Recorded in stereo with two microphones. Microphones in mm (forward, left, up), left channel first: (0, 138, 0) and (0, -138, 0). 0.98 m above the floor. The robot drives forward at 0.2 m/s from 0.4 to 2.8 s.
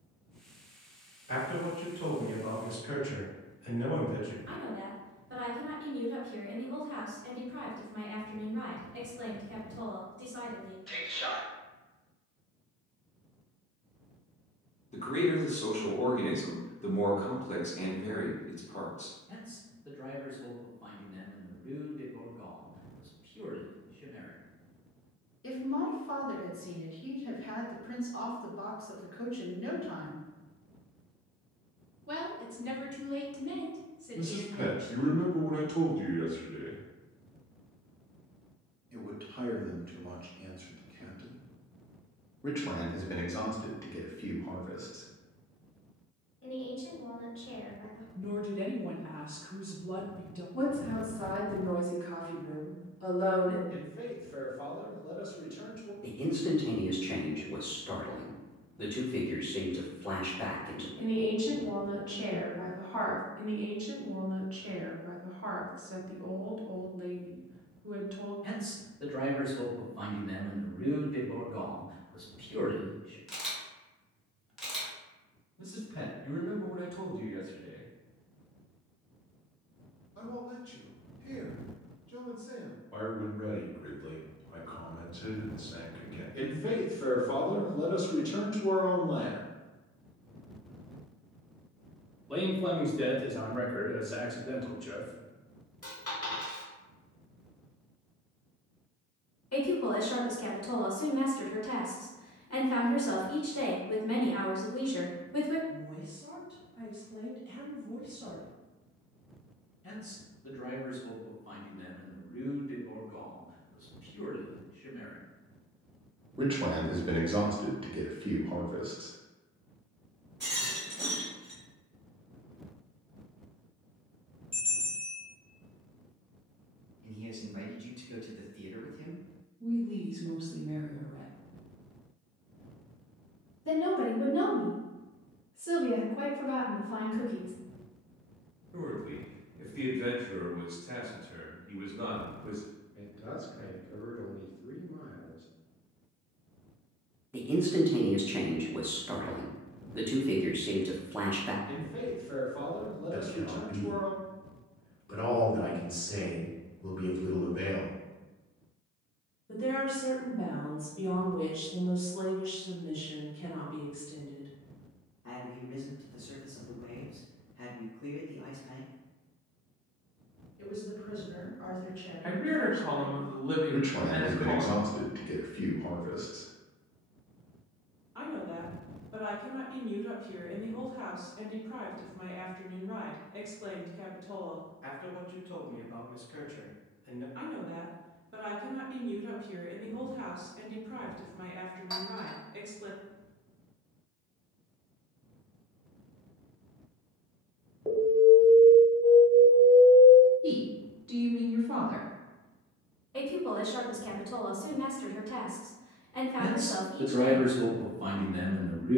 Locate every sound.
1.3 s a man speaking: 30° left (ahead or behind), 1.9 m
4.5 s a woman speaking: 40° right (ahead or behind), 0.7 m
10.9 s a man speaking: centre (ahead or behind), 1.2 m
14.9 s a man speaking: 25° left (ahead or behind), 0.7 m
19.3 s a man speaking: 5° left (ahead or behind), 1.3 m
25.4 s a woman speaking: 50° left (ahead or behind), 0.8 m
32.1 s a woman speaking: 40° right (ahead or behind), 0.7 m
34.1 s a man speaking: 40° left (ahead or behind), 0.9 m
38.9 s a man speaking: 35° right (ahead or behind), 0.8 m
42.4 s a man speaking: 10° left (ahead or behind), 0.7 m
46.4 s a woman speaking: 50° left (ahead or behind), 0.9 m
48.1 s a woman speaking: 30° right (ahead or behind), 0.6 m
50.5 s a woman speaking: 60° left (ahead or behind), 1.4 m
53.7 s a man speaking: 30° left (ahead or behind), 1.5 m
56.0 s a man speaking: 30° left (ahead or behind), 1.4 m
61.0 s a woman speaking: 15° left (ahead or behind), 1.4 m
63.4 s a woman speaking: 55° right (ahead or behind), 0.6 m
68.4 s a man speaking: 20° left (ahead or behind), 1.4 m
73.3 s a camera shutter: centre (ahead or behind), 0.7 m
75.6 s a man speaking: 30° left (ahead or behind), 1.7 m
80.2 s a man speaking: 55° left (ahead or behind), 1.3 m
82.9 s a man speaking: 15° left (ahead or behind), 1.5 m
86.3 s a man speaking: 15° left (ahead or behind), 0.9 m
92.3 s a man speaking: centre (ahead or behind), 0.9 m
95.8 s a dropped coin: 60° left (ahead or behind), 1.1 m
99.5 s a woman speaking: 65° left (ahead or behind), 1.0 m
105.7 s a woman speaking: 45° right (ahead or behind), 1.4 m
109.8 s a man speaking: 55° left (ahead or behind), 1.2 m
116.4 s a man speaking: 20° right (ahead or behind), 0.6 m
120.4 s a rattle: 40° right (ahead or behind), 1.1 m
124.5 s a bell: 20° right (ahead or behind), 0.5 m
127.0 s a man speaking: 25° left (ahead or behind), 1.9 m
129.6 s a woman speaking: 20° right (ahead or behind), 0.5 m
133.7 s a woman speaking: 70° left (ahead or behind), 0.9 m
138.7 s a man speaking: 35° right (ahead or behind), 1.0 m
142.9 s a man speaking: 35° left (ahead or behind), 1.5 m
147.3 s a man speaking: 5° right (ahead or behind), 0.5 m
151.7 s a man speaking: 5° left (ahead or behind), 1.2 m
153.1 s a man speaking: 30° left (ahead or behind), 1.6 m
159.5 s a woman speaking: 45° left (ahead or behind), 1.4 m
165.2 s a man speaking: 65° left (ahead or behind), 1.0 m
170.6 s a woman speaking: 55° left (ahead or behind), 1.7 m
172.2 s a woman speaking: 10° right (ahead or behind), 0.6 m
173.7 s a man speaking: 40° left (ahead or behind), 0.6 m
178.2 s a woman speaking: 15° right (ahead or behind), 1.1 m
184.8 s a man speaking: 55° left (ahead or behind), 1.1 m
187.3 s a woman speaking: 40° right (ahead or behind), 0.8 m
191.9 s a clink: 15° left (ahead or behind), 1.3 m
197.9 s an alarm: 5° left (ahead or behind), 0.6 m
200.4 s a woman speaking: 45° right (ahead or behind), 0.6 m
203.1 s a woman speaking: 15° left (ahead or behind), 1.3 m
206.4 s a man speaking: 25° right (ahead or behind), 0.6 m